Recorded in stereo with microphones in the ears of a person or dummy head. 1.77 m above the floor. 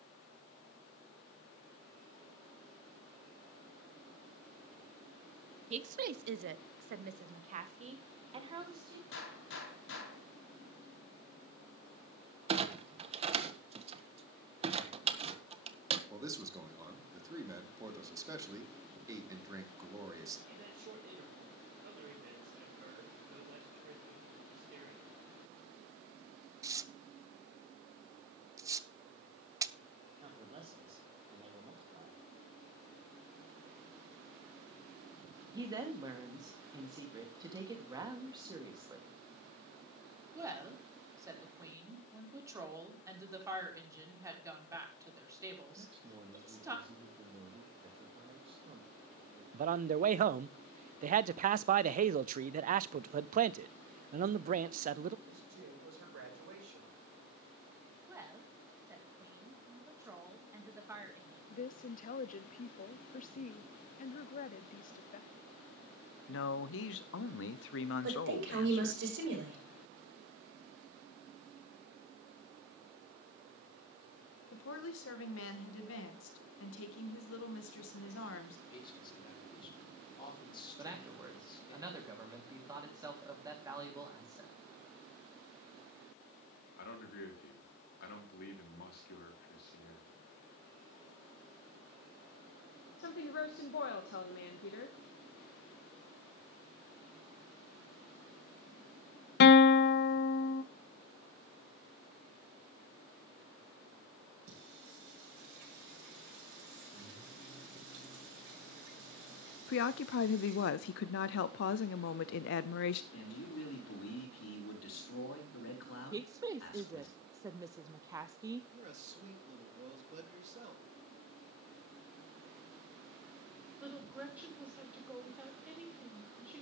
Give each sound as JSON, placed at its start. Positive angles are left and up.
{"t": 5.7, "sound": "a woman speaking", "side_deg": -40, "distance_m": 1.0}
{"t": 9.1, "sound": "a gunshot", "side_deg": 80, "distance_m": 4.5}
{"t": 12.5, "sound": "a clunk", "side_deg": -35, "distance_m": 1.6}
{"t": 16.1, "sound": "a man speaking", "side_deg": -20, "distance_m": 3.0}
{"t": 20.5, "sound": "a man speaking", "side_deg": -50, "distance_m": 5.5}
{"t": 26.6, "sound": "tearing paper", "side_deg": -20, "distance_m": 0.9}
{"t": 30.2, "sound": "a man speaking", "side_deg": -35, "distance_m": 2.5}
{"t": 35.5, "sound": "a woman speaking", "side_deg": -20, "distance_m": 2.5}
{"t": 40.4, "sound": "a woman speaking", "side_deg": -20, "distance_m": 5.0}
{"t": 45.8, "sound": "a man speaking", "side_deg": -35, "distance_m": 2.5}
{"t": 49.5, "sound": "a man speaking", "side_deg": -40, "distance_m": 0.5}
{"t": 55.2, "sound": "a man speaking", "side_deg": -85, "distance_m": 7.0}
{"t": 58.1, "sound": "a woman speaking", "side_deg": -10, "distance_m": 2.5}
{"t": 61.5, "sound": "a woman speaking", "side_deg": 50, "distance_m": 0.6}
{"t": 66.3, "sound": "a man speaking", "side_deg": 75, "distance_m": 0.9}
{"t": 68.0, "sound": "a woman speaking", "side_deg": -70, "distance_m": 7.5}
{"t": 74.5, "sound": "a woman speaking", "side_deg": 80, "distance_m": 2.0}
{"t": 78.7, "sound": "a man speaking", "side_deg": 25, "distance_m": 6.5}
{"t": 80.8, "sound": "a man speaking", "side_deg": -15, "distance_m": 3.0}
{"t": 86.8, "sound": "a man speaking", "side_deg": 60, "distance_m": 3.5}
{"t": 93.0, "sound": "a woman speaking", "side_deg": 60, "distance_m": 1.4}
{"t": 99.4, "sound": "a guitar", "side_deg": 60, "distance_m": 0.8}
{"t": 104.5, "sound": "singing", "side_deg": -75, "distance_m": 7.0}
{"t": 109.7, "sound": "a woman speaking", "side_deg": 65, "distance_m": 0.5}
{"t": 113.1, "sound": "a man speaking", "side_deg": 80, "distance_m": 5.0}
{"t": 116.1, "sound": "a woman speaking", "side_deg": -20, "distance_m": 0.6}
{"t": 118.7, "sound": "a man speaking", "side_deg": -45, "distance_m": 3.5}
{"t": 123.8, "sound": "a woman speaking", "side_deg": -5, "distance_m": 1.9}